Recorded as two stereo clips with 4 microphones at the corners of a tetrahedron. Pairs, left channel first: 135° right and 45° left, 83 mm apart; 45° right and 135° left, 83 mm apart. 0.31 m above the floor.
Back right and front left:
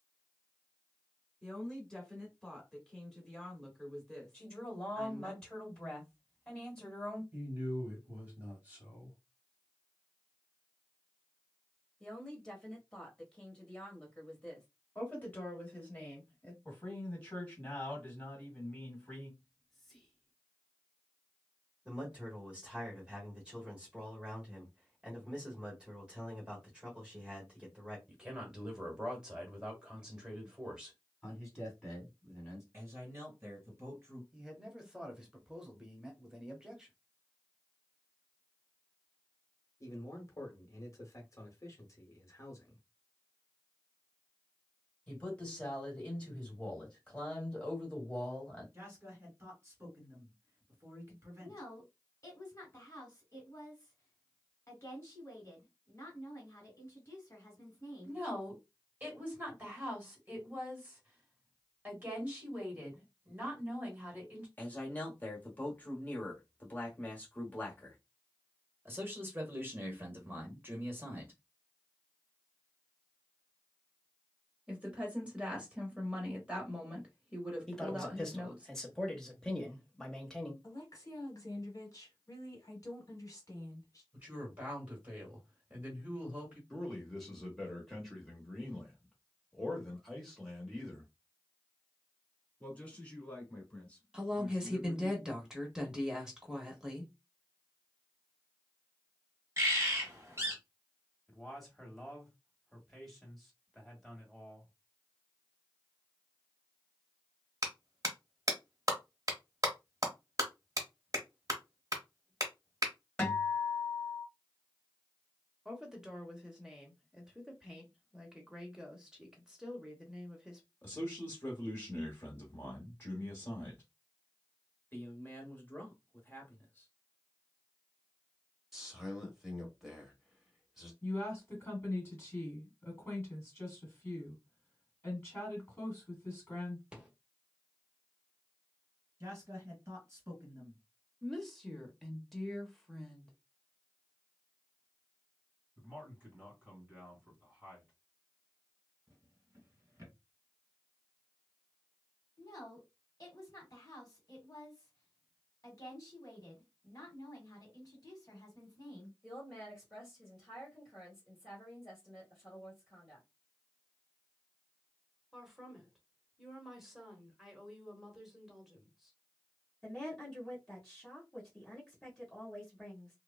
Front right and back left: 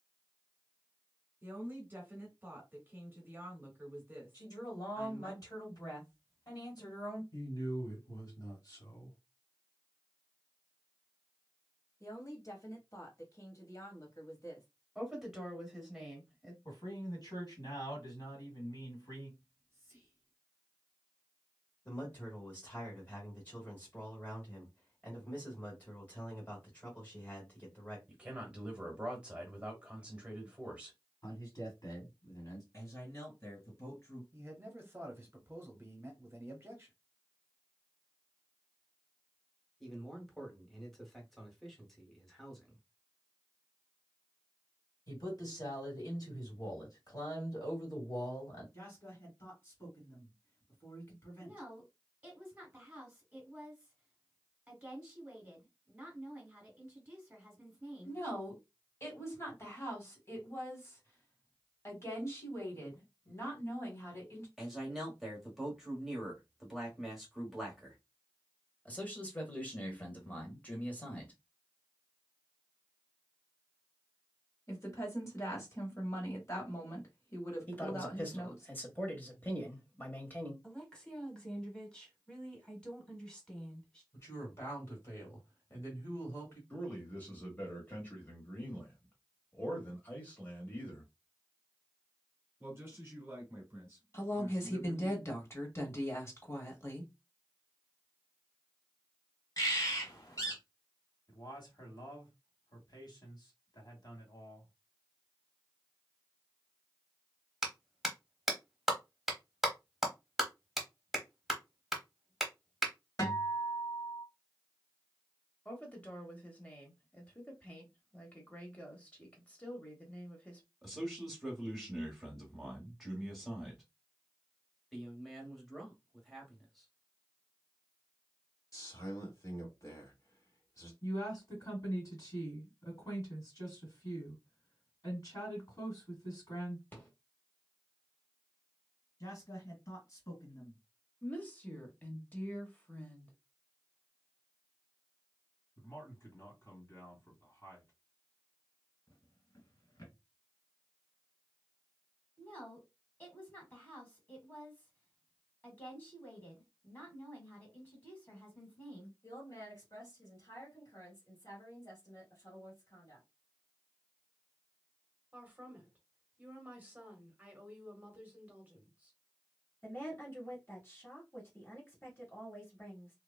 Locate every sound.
1.4 s a woman speaking: 150° left, 1.2 m
4.3 s a woman speaking: 65° right, 1.7 m
7.3 s a man speaking: 25° right, 1.6 m
12.0 s a woman speaking: 60° right, 1.1 m
14.9 s a woman speaking: 145° right, 1.5 m
16.6 s a man speaking: 65° right, 1.8 m
19.4 s whispering: 135° left, 1.2 m
21.9 s a man speaking: 10° right, 1.3 m
28.1 s a man speaking: 105° left, 1.2 m
31.2 s a man speaking: 50° right, 1.8 m
32.7 s a man speaking: 5° right, 2 m
34.3 s a man speaking: 120° left, 1.0 m
39.8 s a man speaking: 130° right, 1.1 m
45.1 s a man speaking: 65° right, 1.8 m
48.7 s a man speaking: 5° right, 1.7 m
51.4 s a woman speaking: 160° right, 1.3 m
58.0 s a woman speaking: 10° right, 1.8 m
64.6 s a man speaking: 145° right, 1.1 m
68.8 s a man speaking: 10° left, 1.1 m
74.7 s a woman speaking: 25° right, 1.3 m
77.7 s a man speaking: 60° right, 0.9 m
80.6 s a woman speaking: 120° right, 1.4 m
84.1 s a woman speaking: 15° right, 1.6 m
86.7 s a man speaking: 55° right, 0.9 m
92.6 s a man speaking: 165° left, 1.3 m
94.1 s a woman speaking: 35° right, 1.0 m
99.6 s a bird: 10° right, 1.4 m
101.3 s a man speaking: 50° right, 1.3 m
107.6 s a clap: 50° left, 0.8 m
113.2 s a guitar: 60° right, 1.9 m
115.7 s a woman speaking: 25° right, 0.9 m
120.8 s a man speaking: 135° right, 1.0 m
124.9 s a man speaking: 130° right, 1.1 m
128.7 s a man speaking: 40° right, 1.3 m
131.0 s a woman speaking: 75° right, 1.7 m
136.9 s a rattle: 20° right, 1.1 m
139.2 s a man speaking: 5° right, 1.7 m
141.2 s a woman speaking: 55° right, 0.8 m
145.8 s a man speaking: 15° right, 1.9 m
149.1 s a drawer: 5° right, 1.5 m
152.4 s a woman speaking: 105° right, 1.4 m
159.2 s a woman speaking: 50° right, 1.8 m
165.3 s a woman speaking: 125° left, 1.0 m
169.8 s a woman speaking: 60° right, 1.6 m